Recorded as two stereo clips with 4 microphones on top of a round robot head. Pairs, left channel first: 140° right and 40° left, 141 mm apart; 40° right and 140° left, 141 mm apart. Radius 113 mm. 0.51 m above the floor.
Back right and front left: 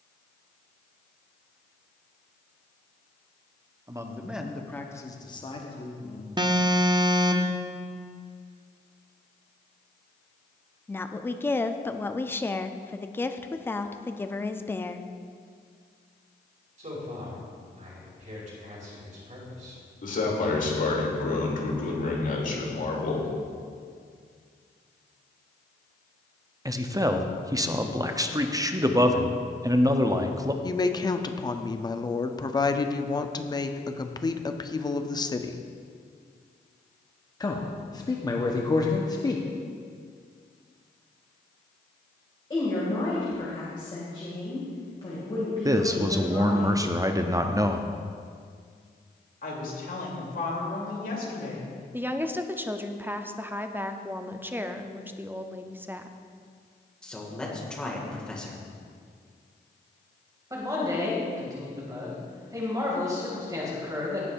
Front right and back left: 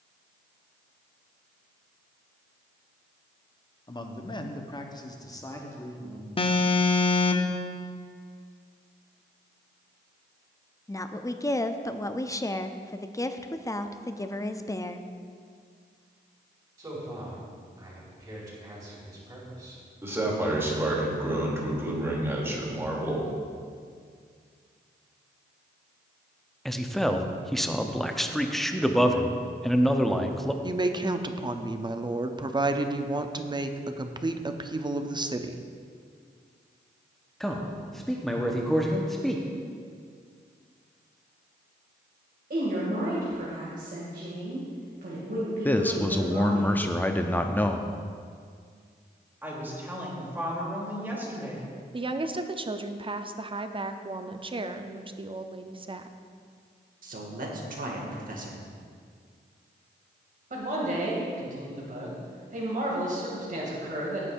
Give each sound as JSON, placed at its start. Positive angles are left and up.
{"t": 3.9, "sound": "a man speaking", "azimuth_deg": -5, "distance_m": 1.2}
{"t": 6.4, "sound": "an alarm", "azimuth_deg": -5, "distance_m": 0.8}
{"t": 10.9, "sound": "a woman speaking", "azimuth_deg": -80, "distance_m": 0.7}
{"t": 16.8, "sound": "a man speaking", "azimuth_deg": 75, "distance_m": 5.0}
{"t": 20.0, "sound": "a man speaking", "azimuth_deg": -150, "distance_m": 2.5}
{"t": 26.6, "sound": "a man speaking", "azimuth_deg": 45, "distance_m": 0.9}
{"t": 30.6, "sound": "a woman speaking", "azimuth_deg": 175, "distance_m": 0.8}
{"t": 37.4, "sound": "a man speaking", "azimuth_deg": -125, "distance_m": 1.1}
{"t": 42.5, "sound": "a woman speaking", "azimuth_deg": 160, "distance_m": 2.5}
{"t": 45.6, "sound": "a man speaking", "azimuth_deg": 20, "distance_m": 0.7}
{"t": 49.4, "sound": "a woman speaking", "azimuth_deg": -145, "distance_m": 3.0}
{"t": 51.9, "sound": "a woman speaking", "azimuth_deg": 110, "distance_m": 0.8}
{"t": 57.0, "sound": "a man speaking", "azimuth_deg": 135, "distance_m": 2.0}
{"t": 60.5, "sound": "a man speaking", "azimuth_deg": 105, "distance_m": 2.5}